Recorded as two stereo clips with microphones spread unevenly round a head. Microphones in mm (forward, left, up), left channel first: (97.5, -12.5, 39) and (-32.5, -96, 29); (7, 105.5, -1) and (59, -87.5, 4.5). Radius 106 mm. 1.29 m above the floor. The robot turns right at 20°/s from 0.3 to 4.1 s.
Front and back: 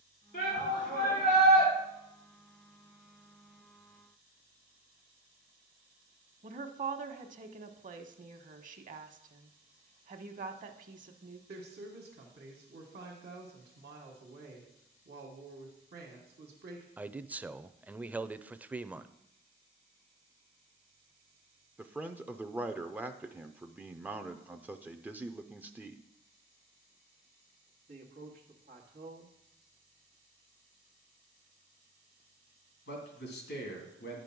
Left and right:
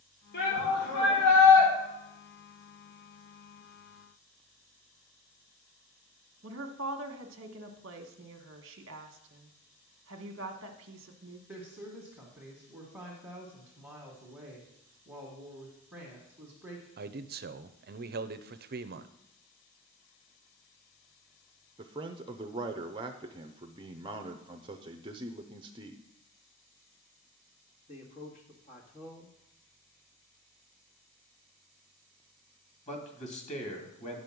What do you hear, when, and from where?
0.3 s a shout: 70° left, 4.5 m; by 1.7 s 95° left, 4.5 m
6.4 s a woman speaking: 110° right, 1.1 m
11.5 s a woman speaking: 160° right, 1.7 m
17.0 s a man speaking: 75° right, 0.5 m
21.8 s a man speaking: 95° right, 0.5 m
27.9 s a man speaking: 165° left, 1.7 m
32.9 s a man speaking: 50° left, 2.5 m